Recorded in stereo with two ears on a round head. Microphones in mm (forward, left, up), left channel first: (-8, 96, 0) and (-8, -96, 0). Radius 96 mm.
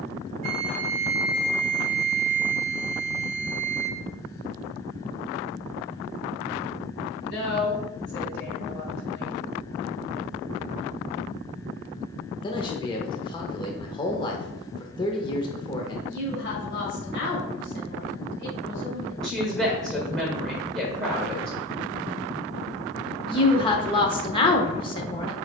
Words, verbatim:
No, said Dan reluctantly. Then I should be able to calculate my whole life for thirty years before any. You have lost an hour, said Roland. It was a win. She is vexed at the memory, yet proud of it. You have lost an hour, said Morning.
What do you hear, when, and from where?
0.4 s a flute: 30° right (ahead or behind), 1.0 m
7.2 s a woman speaking: 55° left (ahead or behind), 3 m
12.4 s a man speaking: 20° left (ahead or behind), 0.9 m
16.1 s a woman speaking: 55° left (ahead or behind), 2.5 m
19.2 s a woman speaking: 5° left (ahead or behind), 1.4 m
23.3 s a woman speaking: 25° left (ahead or behind), 0.8 m